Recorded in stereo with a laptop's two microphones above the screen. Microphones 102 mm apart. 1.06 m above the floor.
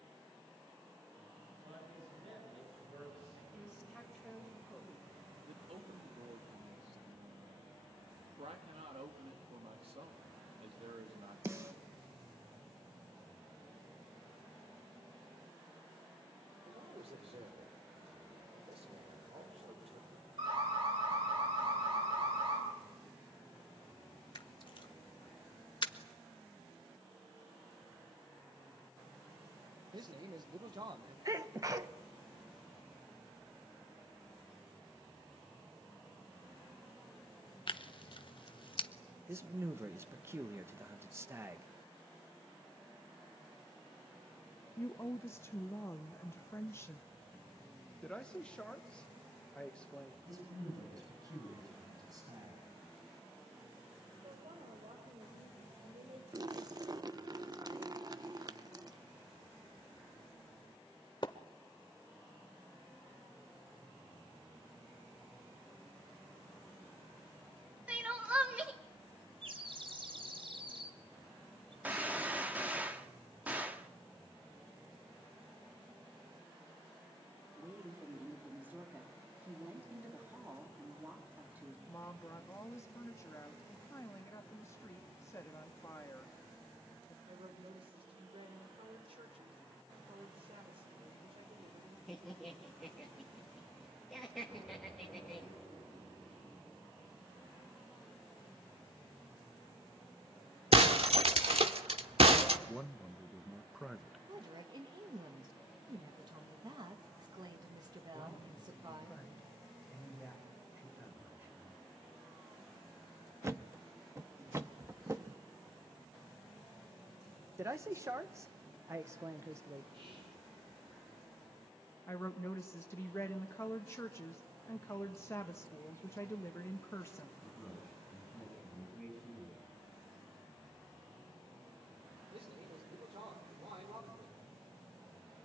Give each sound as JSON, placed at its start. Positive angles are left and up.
{"t": 1.6, "sound": "a man speaking", "side_deg": -55, "distance_m": 8.5}
{"t": 3.5, "sound": "a woman speaking", "side_deg": -5, "distance_m": 5.0}
{"t": 5.5, "sound": "a man speaking", "side_deg": -70, "distance_m": 2.0}
{"t": 11.4, "sound": "a snare drum", "side_deg": -25, "distance_m": 1.1}
{"t": 16.6, "sound": "a man speaking", "side_deg": -80, "distance_m": 4.0}
{"t": 20.4, "sound": "an alarm", "side_deg": -60, "distance_m": 9.5}
{"t": 24.4, "sound": "a camera shutter", "side_deg": 50, "distance_m": 1.3}
{"t": 29.9, "sound": "a man speaking", "side_deg": -45, "distance_m": 1.0}
{"t": 31.2, "sound": "a sneeze", "side_deg": -35, "distance_m": 0.9}
{"t": 37.7, "sound": "tearing paper", "side_deg": 55, "distance_m": 0.9}
{"t": 39.3, "sound": "a man speaking", "side_deg": -25, "distance_m": 1.2}
{"t": 44.8, "sound": "a woman speaking", "side_deg": 25, "distance_m": 0.7}
{"t": 48.0, "sound": "a man speaking", "side_deg": 10, "distance_m": 1.1}
{"t": 50.2, "sound": "a man speaking", "side_deg": -45, "distance_m": 7.0}
{"t": 54.2, "sound": "a woman speaking", "side_deg": -75, "distance_m": 4.0}
{"t": 56.3, "sound": "a splash", "side_deg": -40, "distance_m": 0.6}
{"t": 61.2, "sound": "a splash", "side_deg": 50, "distance_m": 1.3}
{"t": 67.9, "sound": "crying", "side_deg": -10, "distance_m": 2.0}
{"t": 69.4, "sound": "a bird", "side_deg": -55, "distance_m": 1.5}
{"t": 71.8, "sound": "a gunshot", "side_deg": -15, "distance_m": 1.6}
{"t": 77.6, "sound": "a woman speaking", "side_deg": -20, "distance_m": 2.0}
{"t": 81.9, "sound": "a woman speaking", "side_deg": 30, "distance_m": 1.9}
{"t": 87.2, "sound": "a woman speaking", "side_deg": -65, "distance_m": 4.5}
{"t": 92.1, "sound": "laughter", "side_deg": 0, "distance_m": 1.4}
{"t": 94.5, "sound": "an explosion", "side_deg": -45, "distance_m": 5.5}
{"t": 100.7, "sound": "breaking glass", "side_deg": -70, "distance_m": 1.4}
{"t": 102.7, "sound": "a man speaking", "side_deg": 0, "distance_m": 1.2}
{"t": 104.3, "sound": "a woman speaking", "side_deg": -45, "distance_m": 1.5}
{"t": 108.1, "sound": "a man speaking", "side_deg": -15, "distance_m": 4.5}
{"t": 113.4, "sound": "a thud", "side_deg": -25, "distance_m": 0.6}
{"t": 117.6, "sound": "a man speaking", "side_deg": -30, "distance_m": 0.9}
{"t": 119.9, "sound": "whispering", "side_deg": -55, "distance_m": 5.0}
{"t": 122.1, "sound": "a woman speaking", "side_deg": 25, "distance_m": 1.2}
{"t": 127.4, "sound": "a man speaking", "side_deg": -5, "distance_m": 8.5}
{"t": 132.3, "sound": "a man speaking", "side_deg": -65, "distance_m": 4.0}